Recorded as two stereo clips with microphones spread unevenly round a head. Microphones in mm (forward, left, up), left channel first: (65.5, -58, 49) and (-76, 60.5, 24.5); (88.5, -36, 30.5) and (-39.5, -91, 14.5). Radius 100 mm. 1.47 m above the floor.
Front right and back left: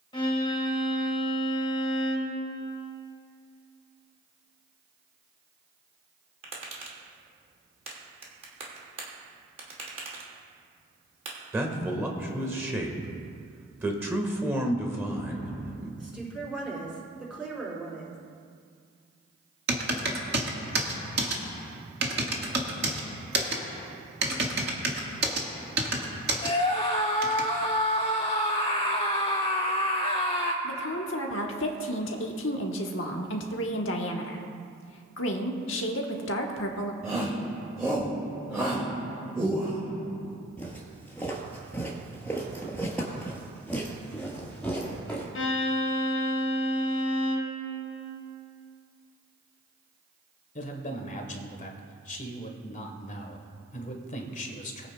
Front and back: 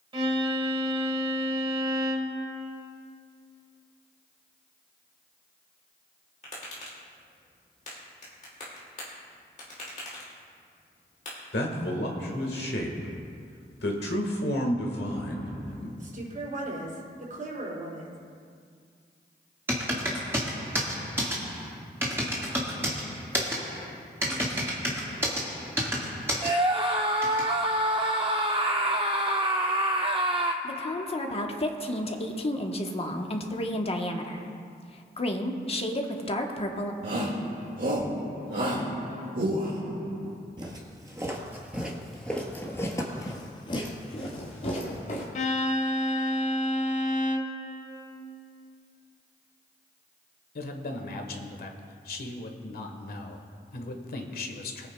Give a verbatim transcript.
That voluptuous shape, the true form divine. Stupider one is, the clearer one is. The cones are about fifteen to eighteen inches long and three in diameter. Green, shaded with dark purple. It had been imagined that she would not know and would think she was tricked.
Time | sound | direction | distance
0.1 | a violin | 105° right | 1.8 m
6.4 | tapping | 80° left | 2 m
11.5 | a man speaking | 60° left | 1.4 m
16.0 | a woman speaking | 135° right | 4 m
19.7 | typing on a keyboard | 125° left | 1.2 m
26.4 | a scream | 105° right | 0.5 m
30.6 | a woman speaking | 20° right | 1.0 m
37.0 | a shout | 140° right | 1.9 m
40.6 | footsteps | 110° right | 1.7 m
45.4 | a violin | 15° right | 0.8 m
50.5 | a man speaking | 10° left | 1.2 m